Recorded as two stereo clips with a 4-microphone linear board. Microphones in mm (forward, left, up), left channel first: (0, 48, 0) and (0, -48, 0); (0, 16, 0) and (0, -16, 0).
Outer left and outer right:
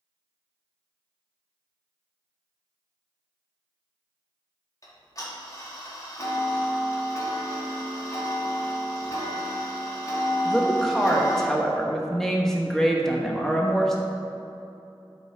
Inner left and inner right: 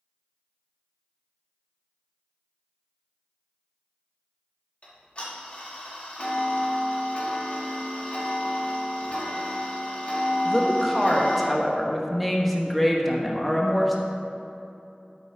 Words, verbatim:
Little cards, however, with names engraved on them are a more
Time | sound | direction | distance
4.8 | ticking | 35° left (ahead or behind) | 2 m
10.4 | a woman speaking | 5° left (ahead or behind) | 1.2 m